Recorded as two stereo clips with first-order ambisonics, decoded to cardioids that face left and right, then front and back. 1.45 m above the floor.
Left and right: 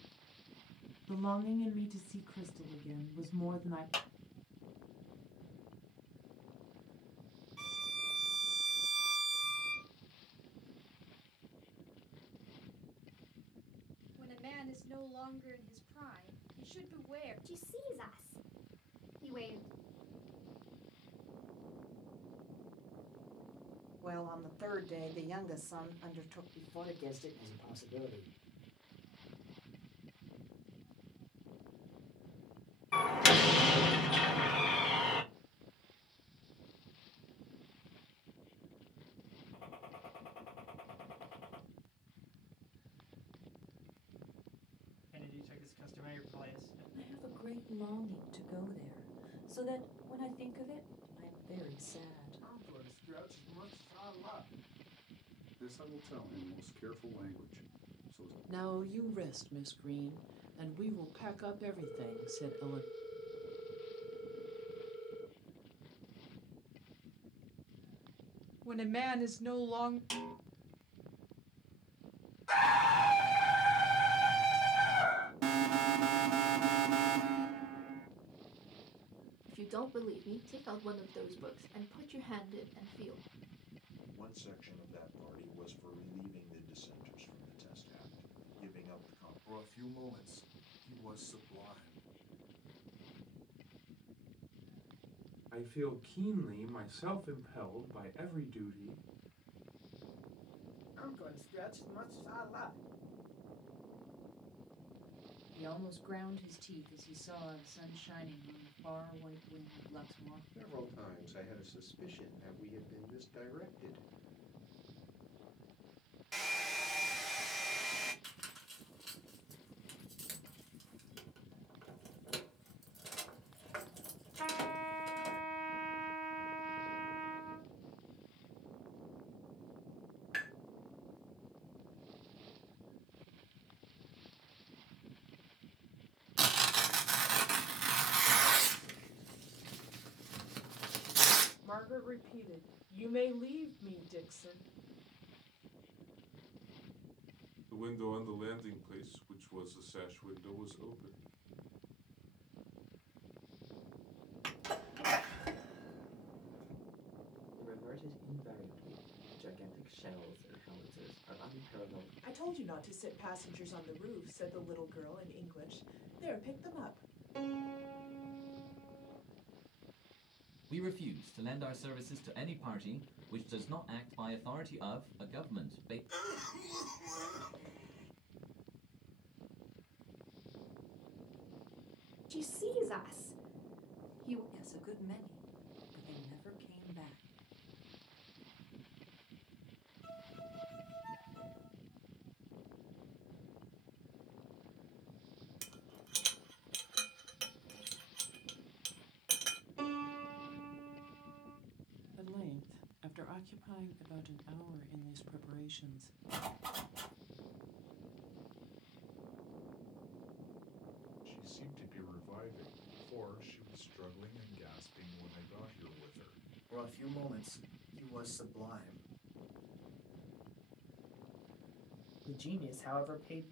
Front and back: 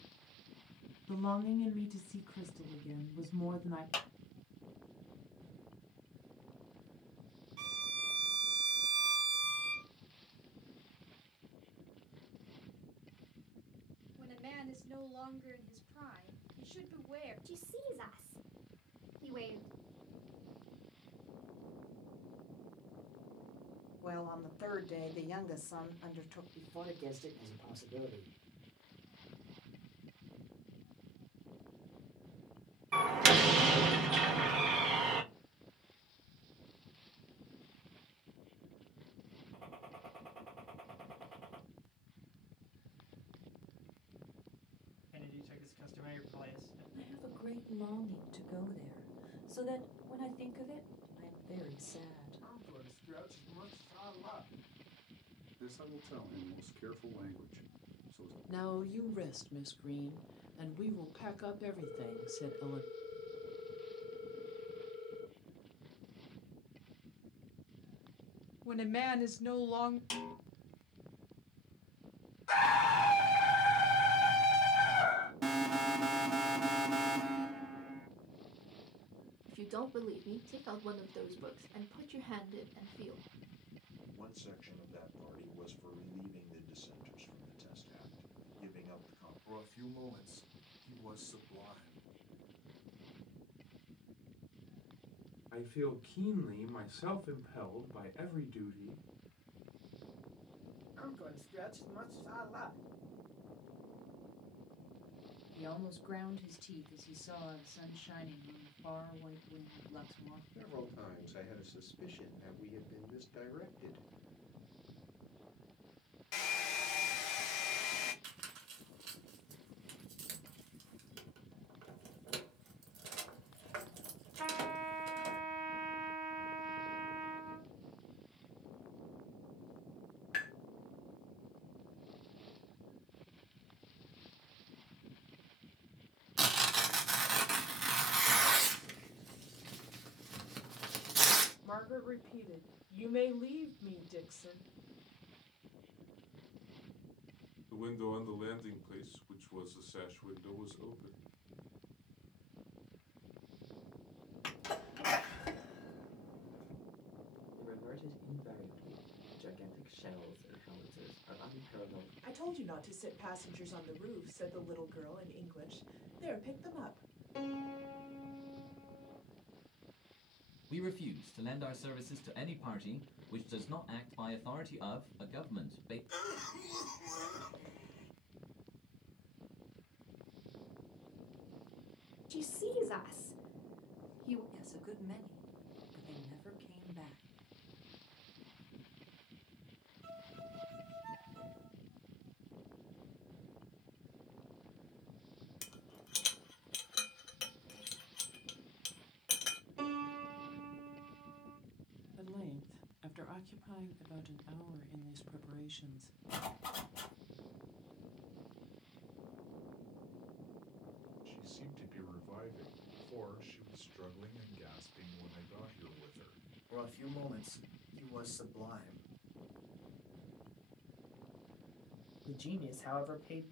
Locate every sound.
1.1 s a woman speaking: 35° left, 1.7 m
3.9 s a clap: 35° left, 1.6 m
7.6 s a violin: straight behind, 0.8 m
14.2 s a woman speaking: 130° right, 1.0 m
17.4 s a woman speaking: 155° left, 0.8 m
24.0 s a woman speaking: 20° right, 0.8 m
26.6 s a man speaking: 115° left, 1.1 m
32.9 s a door slam: 140° left, 1.0 m
39.5 s a gunshot: 110° left, 1.1 m
45.1 s a man speaking: 45° left, 1.5 m
46.9 s a woman speaking: 50° left, 1.1 m
52.4 s a man speaking: 25° left, 1.5 m
55.6 s a man speaking: 155° right, 0.8 m
58.5 s a woman speaking: 45° right, 0.6 m
61.8 s a ringtone: 30° left, 1.3 m
68.7 s a woman speaking: 5° right, 0.5 m
70.1 s a snare drum: 5° left, 1.7 m
72.5 s a scream: 20° left, 1.3 m
75.4 s an alarm: 115° right, 0.6 m
79.5 s a woman speaking: 160° right, 0.6 m
84.1 s a man speaking: 70° left, 1.1 m
89.5 s a man speaking: 40° left, 1.5 m
95.5 s a man speaking: straight ahead, 1.1 m
101.0 s a man speaking: 85° left, 0.9 m
105.5 s a woman speaking: 20° right, 1.3 m
110.5 s a man speaking: 30° left, 1.2 m
116.3 s a hair dryer: straight ahead, 0.6 m
118.2 s a squeak: 175° right, 1.0 m
124.4 s a trumpet: 160° right, 1.1 m
130.3 s tapping: 10° right, 1.2 m
136.4 s tearing paper: 120° right, 0.6 m
141.7 s a woman speaking: 30° left, 0.9 m
147.7 s a man speaking: 35° right, 0.7 m
154.4 s a sneeze: 45° right, 0.9 m
157.6 s a man speaking: straight ahead, 1.1 m
162.2 s a woman speaking: 110° left, 1.2 m
167.3 s a piano: 35° right, 0.7 m
170.7 s a man speaking: 40° right, 1.5 m
176.1 s a cough: 20° left, 1.3 m
182.3 s a woman speaking: straight ahead, 0.9 m
184.5 s a woman speaking: 75° left, 0.8 m
190.0 s a violin: straight behind, 0.9 m
195.6 s a rattle: 45° right, 0.6 m
199.8 s a piano: 125° right, 1.0 m
202.2 s a woman speaking: 90° right, 0.6 m
206.3 s a zipper: 20° right, 1.3 m
211.2 s a man speaking: 115° left, 1.1 m
216.7 s a man speaking: 15° left, 1.3 m
222.3 s a man speaking: 35° left, 1.5 m